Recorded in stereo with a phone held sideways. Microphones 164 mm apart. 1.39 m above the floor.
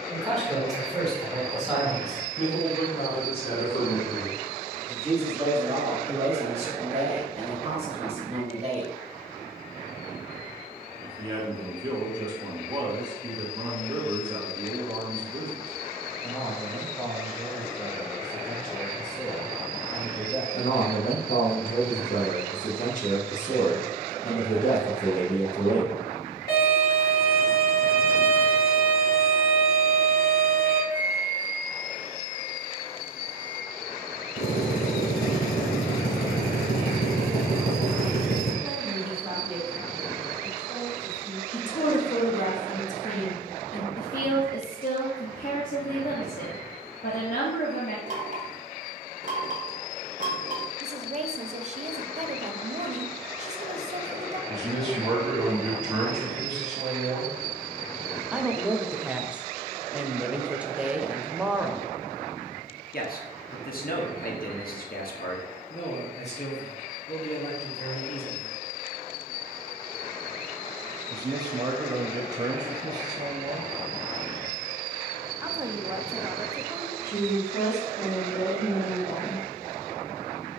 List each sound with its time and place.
0.1 s a man speaking: centre (ahead or behind), 1.8 m
2.4 s a man speaking: 80° left, 2 m
4.9 s a woman speaking: 40° right (ahead or behind), 1.8 m
11.0 s a man speaking: 25° right (ahead or behind), 1.3 m
16.2 s a man speaking: 5° left (ahead or behind), 1.3 m
20.5 s a man speaking: 50° left (ahead or behind), 1.2 m
26.5 s a violin: 80° left, 2 m
30.9 s a flute: 20° left (ahead or behind), 2 m
34.4 s a drill: 60° left (ahead or behind), 1.7 m
38.6 s a woman speaking: 10° right (ahead or behind), 2 m
41.5 s a woman speaking: 50° left (ahead or behind), 1.0 m
44.0 s a woman speaking: 65° left (ahead or behind), 0.7 m
48.1 s knocking: 50° right (ahead or behind), 0.8 m
50.8 s a woman speaking: 45° right (ahead or behind), 0.6 m
54.5 s a man speaking: 20° right (ahead or behind), 1.4 m
58.3 s a woman speaking: 5° right (ahead or behind), 0.5 m
62.9 s a man speaking: 65° left (ahead or behind), 0.9 m
65.7 s a man speaking: 45° left (ahead or behind), 1.1 m
71.1 s a man speaking: 30° right (ahead or behind), 0.6 m
75.4 s a woman speaking: 20° right (ahead or behind), 0.6 m
77.0 s a woman speaking: 70° left (ahead or behind), 2 m